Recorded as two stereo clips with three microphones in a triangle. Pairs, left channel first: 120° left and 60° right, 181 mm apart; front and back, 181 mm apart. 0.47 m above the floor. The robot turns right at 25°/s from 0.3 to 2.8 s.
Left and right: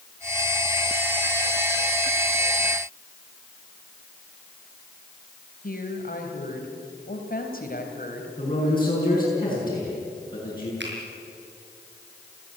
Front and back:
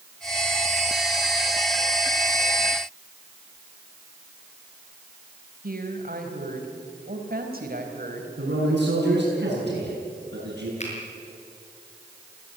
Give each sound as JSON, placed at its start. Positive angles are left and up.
{"t": 5.6, "sound": "a woman speaking", "azimuth_deg": 150, "distance_m": 3.0}
{"t": 8.4, "sound": "a man speaking", "azimuth_deg": -175, "distance_m": 7.0}
{"t": 10.8, "sound": "a finger snap", "azimuth_deg": -50, "distance_m": 5.5}